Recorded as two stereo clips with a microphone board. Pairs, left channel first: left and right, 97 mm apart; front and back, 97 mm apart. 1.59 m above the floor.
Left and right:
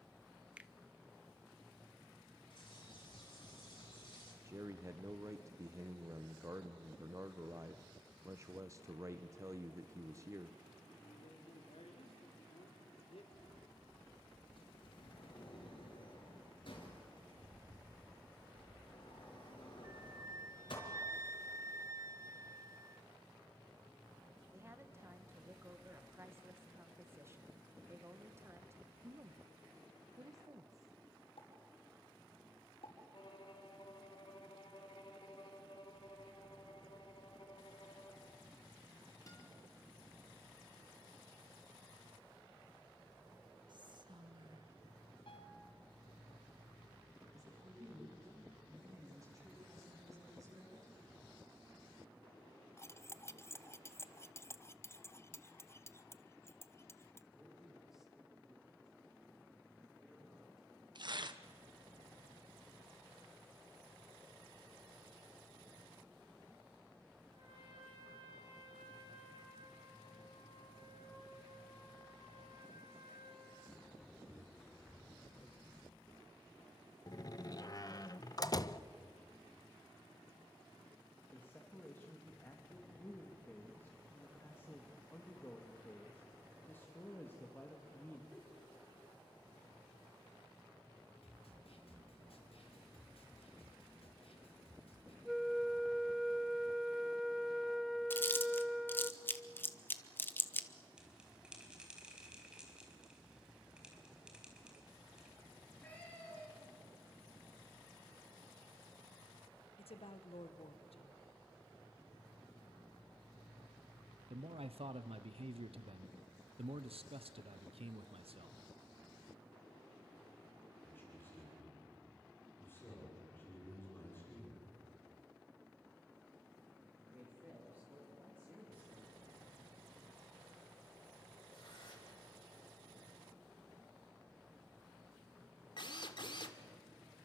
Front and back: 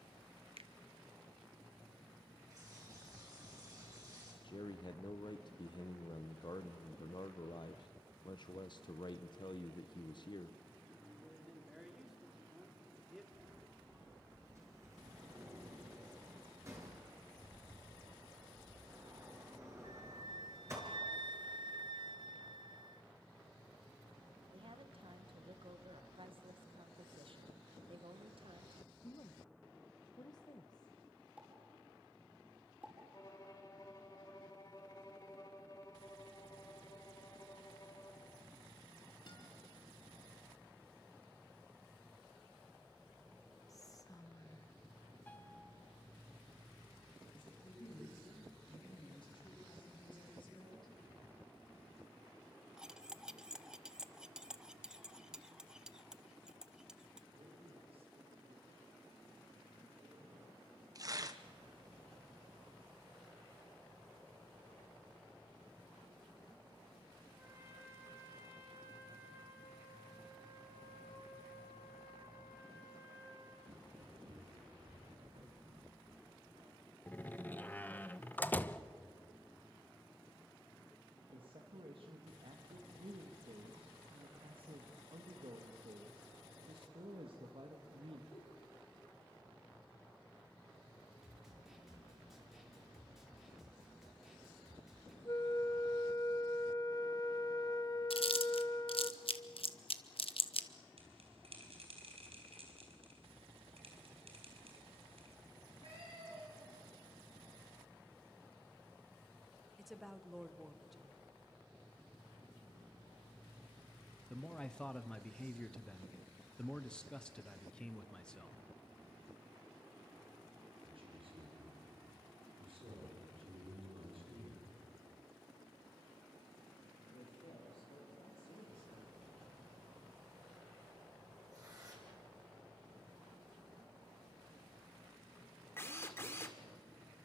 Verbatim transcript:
Jerry had no right to be hanging around the garden when Bernard arrived, much less to write and tell you that he was here. We haven't time to look over a priceless composition. We've only time to... Hmm. What is this? Separation of the active unit phase and the passive undergoing phase destroys the vital community. It's about Lord Warburton. The more I thought of my behavior to them, the more disgusted I became with myself.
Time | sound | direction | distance
0.6 | a finger snap | 165° right | 0.6 m
2.5 | a bird | 125° left | 8 m
4.4 | a man speaking | 35° right | 0.8 m
11.0 | a man speaking | 95° left | 3.5 m
13.3 | a sliding door | 120° left | 5.5 m
19.8 | a flute | 150° right | 0.5 m
24.5 | a woman speaking | 155° right | 1.7 m
29.0 | a woman speaking | 40° right | 1.1 m
31.4 | a pop | 105° left | 5.5 m
33.1 | a violin | 55° left | 2.5 m
39.3 | a guitar | 35° left | 5 m
43.7 | whispering | 55° right | 1.8 m
45.3 | a piano | 70° left | 3.5 m
47.3 | a woman speaking | 35° right | 9.5 m
52.8 | cutlery clinking | 105° left | 0.7 m
57.3 | a man speaking | 175° right | 5 m
61.0 | tearing paper | 130° right | 1.2 m
67.3 | a trumpet | 115° right | 8 m
73.7 | footsteps | straight behind | 7 m
77.1 | a door slam | 65° left | 0.7 m
81.3 | a man speaking | 155° left | 1.7 m
88.3 | a giggle | 10° left | 5.5 m
91.2 | a snare drum | 95° left | 3 m
95.2 | a flute | 5° right | 0.9 m
98.1 | chewing | 20° left | 1.2 m
101.0 | a bell | 170° right | 5 m
105.5 | a cat meowing | 165° left | 9.5 m
109.8 | a woman speaking | 90° left | 1.3 m
114.3 | a man speaking | 80° right | 0.7 m
120.8 | a man speaking | 155° left | 6 m
127.0 | a woman speaking | 20° right | 3 m
131.5 | tearing paper | 125° left | 7 m
135.8 | a drill | 60° left | 2 m